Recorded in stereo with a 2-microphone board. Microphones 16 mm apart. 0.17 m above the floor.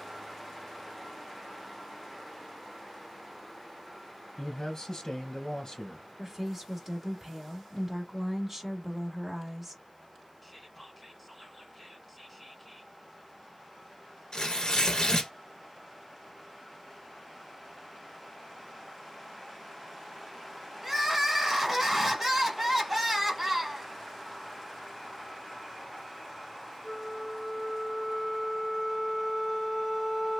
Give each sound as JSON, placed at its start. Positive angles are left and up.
{"t": 4.4, "sound": "a man speaking", "side_deg": 35, "distance_m": 2.5}
{"t": 6.2, "sound": "a woman speaking", "side_deg": -15, "distance_m": 1.1}
{"t": 10.4, "sound": "whispering", "side_deg": 5, "distance_m": 1.5}
{"t": 14.3, "sound": "tearing paper", "side_deg": 55, "distance_m": 1.0}
{"t": 20.8, "sound": "crying", "side_deg": -10, "distance_m": 1.1}
{"t": 26.8, "sound": "a flute", "side_deg": 30, "distance_m": 0.7}